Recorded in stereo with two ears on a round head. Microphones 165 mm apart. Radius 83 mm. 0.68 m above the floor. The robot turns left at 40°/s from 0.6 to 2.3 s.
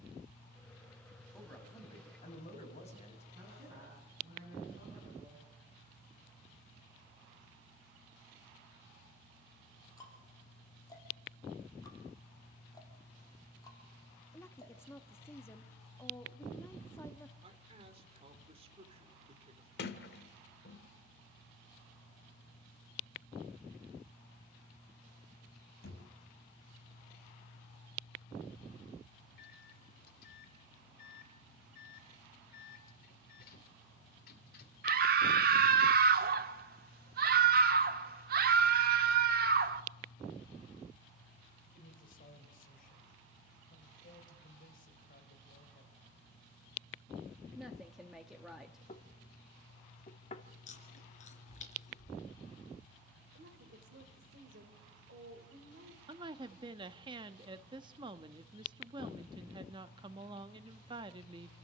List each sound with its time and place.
1.3 s a man speaking: straight behind, 5 m; by 3.2 s 140° left, 5 m
3.4 s a man speaking: 35° right (ahead or behind), 7.5 m
10.0 s ticking: 20° left (ahead or behind), 4.5 m
14.3 s a woman speaking: 15° left (ahead or behind), 1.1 m
17.4 s a man speaking: 35° right (ahead or behind), 2.5 m
19.8 s a sliding door: 65° left (ahead or behind), 1.5 m
25.8 s a thud: 60° left (ahead or behind), 7 m
29.2 s a microwave: 60° left (ahead or behind), 2 m
34.8 s a scream: 55° right (ahead or behind), 1.7 m
41.7 s a man speaking: 55° left (ahead or behind), 4 m
47.5 s a woman speaking: centre (ahead or behind), 1.1 m
48.9 s knocking: 40° left (ahead or behind), 1.4 m
50.7 s chewing: 45° left (ahead or behind), 4.5 m
53.4 s a woman speaking: 70° right (ahead or behind), 2.5 m
56.1 s a woman speaking: 25° right (ahead or behind), 0.8 m